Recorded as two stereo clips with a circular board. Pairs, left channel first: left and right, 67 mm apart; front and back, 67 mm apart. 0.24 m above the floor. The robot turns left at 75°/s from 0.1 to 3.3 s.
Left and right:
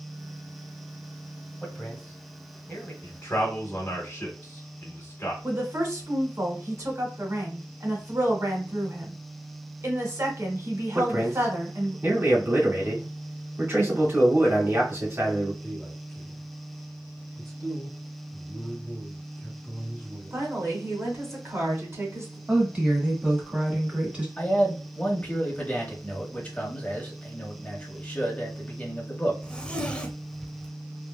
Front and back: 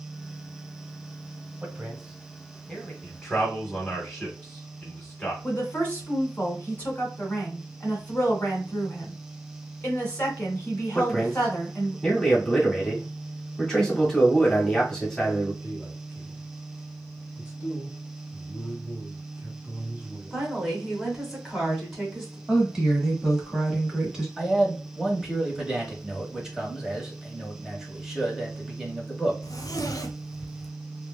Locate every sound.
1.6 s a man speaking: 140° left, 1.1 m; by 2.9 s 45° left, 1.1 m
3.0 s a man speaking: 105° left, 1.1 m; by 5.3 s 85° left, 1.1 m
5.4 s a woman speaking: 65° right, 1.8 m
10.9 s a man speaking: 80° right, 2.0 m
15.6 s a man speaking: 175° left, 1.5 m
20.3 s a woman speaking: 95° right, 1.9 m
22.5 s a woman speaking: 115° right, 1.4 m
24.4 s a man speaking: 110° left, 0.9 m
29.4 s a zipper: 15° left, 0.7 m